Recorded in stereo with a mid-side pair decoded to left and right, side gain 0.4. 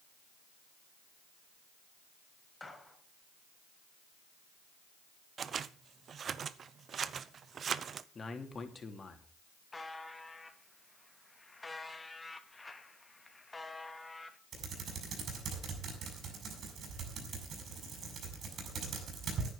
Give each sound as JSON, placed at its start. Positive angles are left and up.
{"t": 2.6, "sound": "a gunshot", "azimuth_deg": 25, "distance_m": 5.0}
{"t": 5.4, "sound": "scissors", "azimuth_deg": -55, "distance_m": 0.8}
{"t": 8.2, "sound": "a man speaking", "azimuth_deg": 35, "distance_m": 3.0}
{"t": 9.7, "sound": "a buzzer", "azimuth_deg": 25, "distance_m": 2.0}
{"t": 14.5, "sound": "typing on a keyboard", "azimuth_deg": -70, "distance_m": 5.5}